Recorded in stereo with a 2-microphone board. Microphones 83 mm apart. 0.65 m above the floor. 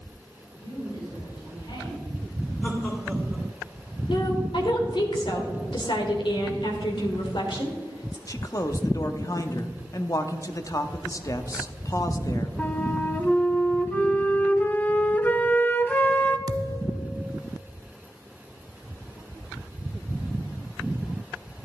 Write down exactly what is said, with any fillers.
No, I don't think so, decided Anne after due reflection. She closed the door behind her and, walking to the top of the steps, paused there.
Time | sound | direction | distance
0.5 | a woman speaking | 75° left (ahead or behind) | 5 m
2.6 | laughter | 20° left (ahead or behind) | 2.5 m
4.1 | a woman speaking | 75° left (ahead or behind) | 1.9 m
8.3 | a man speaking | 40° left (ahead or behind) | 0.8 m
12.6 | a flute | 20° left (ahead or behind) | 0.8 m
16.5 | a thud | 50° right (ahead or behind) | 0.5 m